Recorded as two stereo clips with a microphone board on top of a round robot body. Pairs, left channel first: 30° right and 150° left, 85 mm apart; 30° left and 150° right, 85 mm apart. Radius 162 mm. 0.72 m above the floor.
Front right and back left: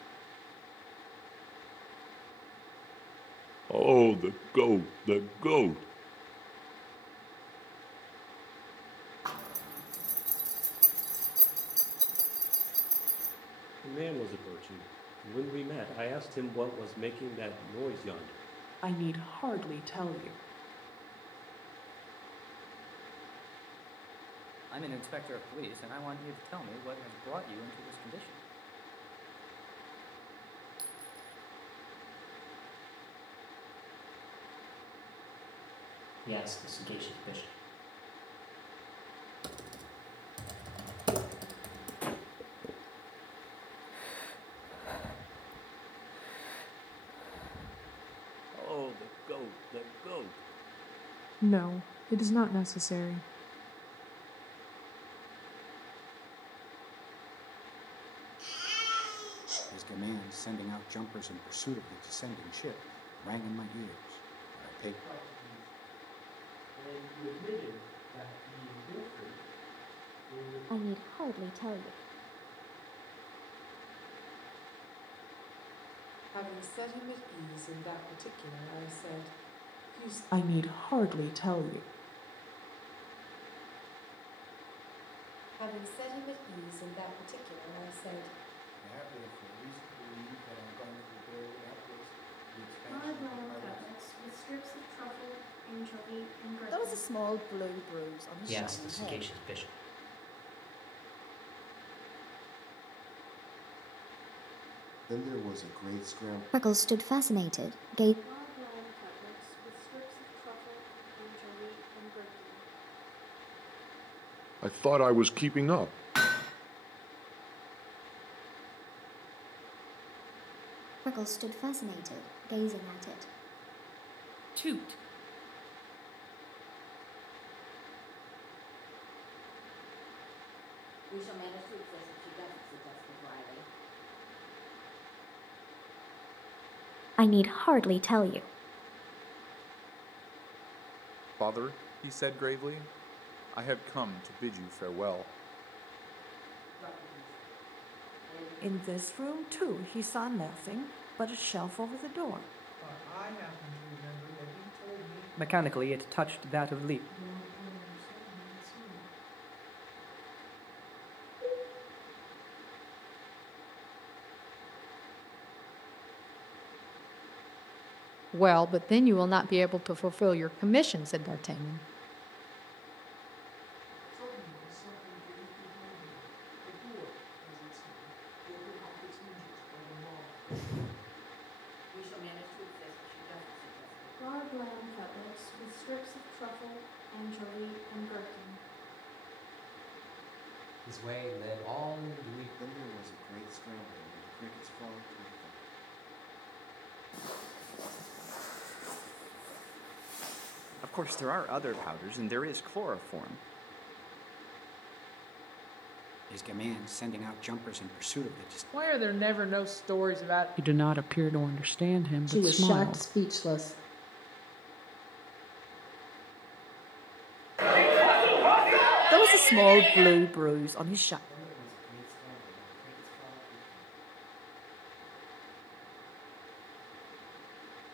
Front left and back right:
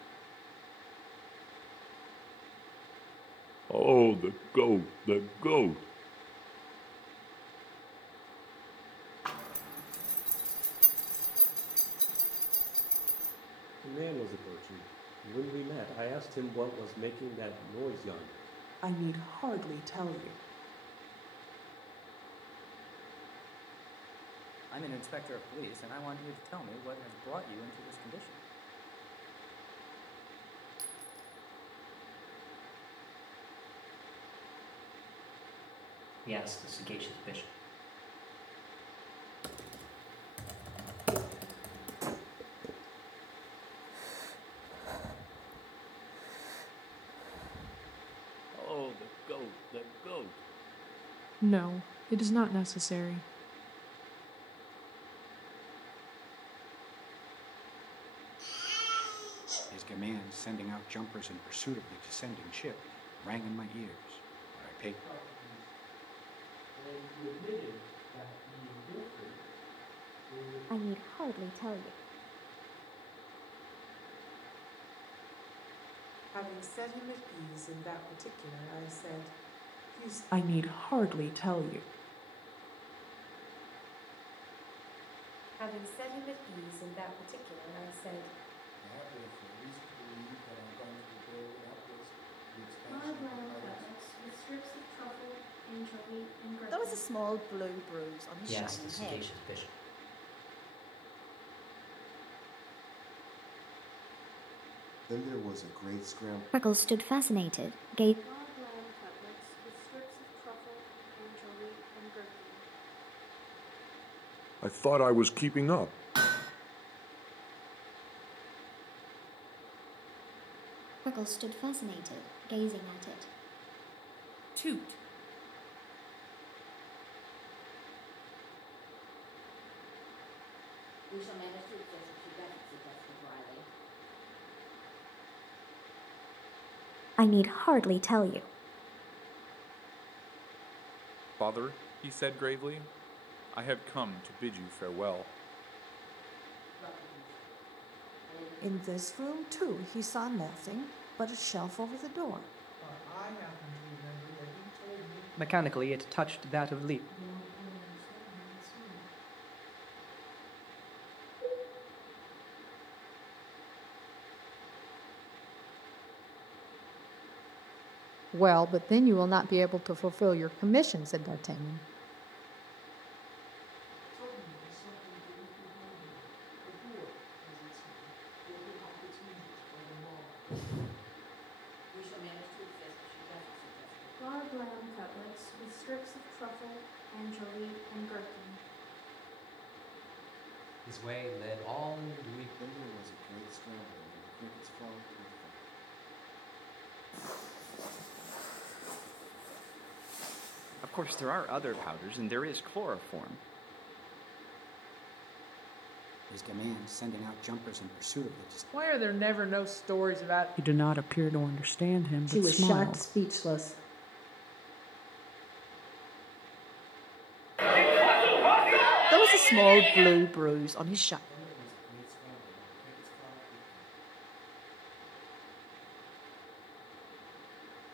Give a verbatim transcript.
Oh, the goat, the goat. The man was a virgin. When we met, I asked him what was making that noise yonder. I need hardly tell you. I'm an inspector of police, and I want you to tell me what has brought you into this condition. He asked the sagacious bishop. Oh, the goat, the goat. No, it is not necessary. His command sending out jumpers in pursuit of the descending ship rang in my ears. I paid. And you admitted that you differed. I need hardly tell you. Having set him at ease in that particular, I said, Please. I need hardly tell you. Having set him at ease in that particular, I said, I have therefore reason to believe that I'm going to bear without risk the expansion of my life with strips of truffle, anchovy, and gherkin. There was a small blue bruise on his yes, head. Yes, the sagacious bishop. Then there was a great scramble. Freckles stood fascinated, gave. Raw lamb cutlets with strips of truffle, anchovy, and gherkin. I thought I was keeping up. Freckles stood fascinated, gazing at it. Toot. We shall manage to exist if she doesn't, suggested Riley. I need hardly tell you. Father, he said gravely, I have come to bid you farewell. In this room, too, he saw nothing but a shelf over the door. Uh, I happen to remember that he told me... Mechanically, it touched that of Leap. Well, but then you will not be able to fulfill your commission, said D'Artagnan. Raw lamb cutlets with strips of truffle, anchovy, and gherkin. His way led all into the week. Then there was a great scramble, and the crickets followed through them. Of course, there are other powders, and there is chloroform. His command sending out jumpers in pursuit of it. Why are there never no stories about... He did not appear to understand him, but smiled. She was shocked, speechless. There was a small blue bruise on his shoulder.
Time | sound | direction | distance
3.7 | a man speaking | 75° left | 0.6 m
9.2 | a zipper | 110° left | 2 m
13.8 | a man speaking | 125° right | 1.4 m
18.8 | a woman speaking | 100° right | 1.7 m
24.7 | a man speaking | 85° left | 1.3 m
30.8 | a clink | 165° left | 2.5 m
36.2 | a man speaking | 55° right | 4.5 m
39.4 | typing on a keyboard | 140° left | 1.9 m
42.0 | breathing | 100° right | 0.7 m
48.5 | a man speaking | 95° left | 1.0 m
51.4 | a woman speaking | 65° right | 0.6 m
58.4 | a baby crying | 75° left | 9 m
59.7 | a man speaking | 45° right | 1.1 m
65.0 | a man speaking | 75° left | 6.5 m
70.7 | a woman speaking | 145° left | 0.6 m
76.3 | a woman speaking | 25° right | 2.5 m
80.3 | a woman speaking | 35° right | 1.0 m
85.6 | a woman speaking | 40° right | 3.5 m
88.8 | a man speaking | 45° left | 3.5 m
92.9 | a woman speaking | 60° left | 8 m
96.7 | a woman speaking | 50° right | 1.1 m
98.5 | a man speaking | 70° left | 3 m
105.1 | a man speaking | 175° left | 1.5 m
106.5 | a woman speaking | 145° left | 0.5 m
108.2 | a woman speaking | 145° left | 2 m
114.6 | a man speaking | 85° left | 0.5 m
116.2 | hammering | 125° right | 2 m
121.0 | a woman speaking | 160° right | 1.5 m
124.6 | a woman speaking | 85° left | 1.4 m
131.1 | a woman speaking | 20° left | 1.9 m
137.2 | a woman speaking | 20° left | 0.7 m
141.4 | a man speaking | 160° left | 0.6 m
146.8 | a man speaking | 75° left | 9.5 m
148.6 | a woman speaking | 160° right | 1.2 m
152.8 | a woman speaking | 70° left | 3.5 m
155.4 | a man speaking | 150° left | 0.9 m
157.1 | a woman speaking | 75° left | 8.5 m
161.4 | dishes clattering | 75° left | 6.5 m
168.3 | a woman speaking | 120° right | 0.6 m
174.1 | a woman speaking | 70° left | 8.5 m
180.5 | a thud | 55° left | 9 m
181.9 | a woman speaking | 45° left | 9.5 m
184.2 | a woman speaking | 25° right | 3 m
190.8 | a man speaking | 110° left | 3.5 m
192.6 | a man speaking | 130° right | 1.9 m
197.1 | footsteps | 35° right | 1.6 m
200.8 | a man speaking | 160° left | 0.8 m
206.3 | a man speaking | 125° right | 1.1 m
208.7 | a woman speaking | 175° left | 1.3 m
210.6 | a woman speaking | 85° left | 0.5 m
212.3 | a woman speaking | 15° right | 1.0 m
217.6 | a shout | 100° left | 4 m
219.1 | a woman speaking | 150° left | 0.7 m
221.3 | a man speaking | 45° left | 6 m